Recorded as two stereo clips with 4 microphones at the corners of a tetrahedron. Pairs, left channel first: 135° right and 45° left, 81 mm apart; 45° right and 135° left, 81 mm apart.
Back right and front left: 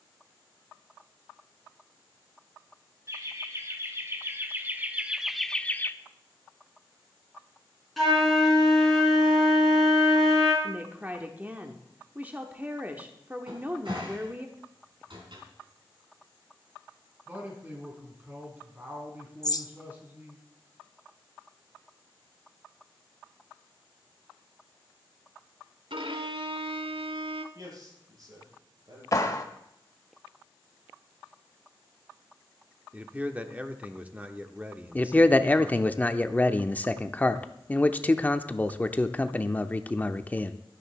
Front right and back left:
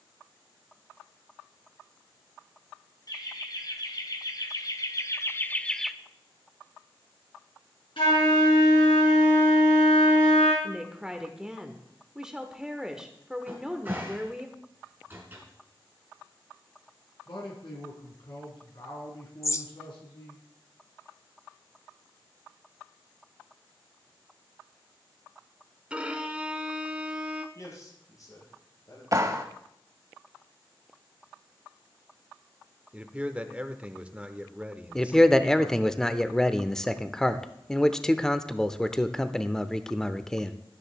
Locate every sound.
3.1 s laughter: 5° right, 2.5 m; by 5.9 s 135° right, 0.8 m
8.0 s a flute: 45° right, 6 m
10.6 s a woman speaking: 65° left, 1.0 m
13.5 s a cupboard door: 70° left, 4 m
17.3 s a man speaking: 25° right, 4.5 m
19.4 s a bird: 95° right, 0.6 m
25.9 s a violin: 55° left, 1.2 m
27.6 s a man speaking: straight ahead, 9 m
29.1 s a clap: straight behind, 1.6 m
32.9 s a man speaking: 85° left, 1.0 m
35.0 s a man speaking: 110° right, 0.7 m